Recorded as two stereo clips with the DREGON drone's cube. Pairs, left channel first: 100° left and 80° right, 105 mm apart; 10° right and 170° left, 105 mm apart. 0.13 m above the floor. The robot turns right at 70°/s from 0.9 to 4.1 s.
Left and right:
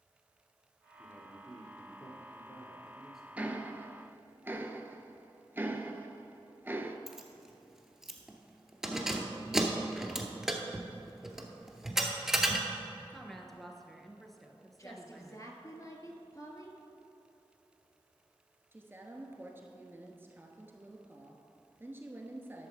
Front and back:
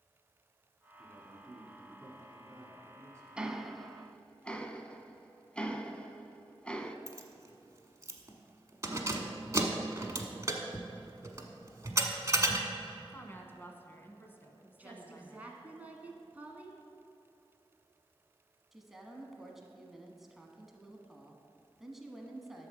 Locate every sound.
1.0 s a man speaking: 45° left, 1.8 m; by 3.3 s 155° right, 1.8 m
3.4 s ticking: 125° right, 0.6 m; by 7.0 s 75° right, 0.6 m
7.1 s keys jangling: 160° right, 1.0 m
13.1 s a woman speaking: 15° left, 1.1 m
14.8 s a woman speaking: 110° left, 1.4 m
18.7 s a woman speaking: 105° right, 1.1 m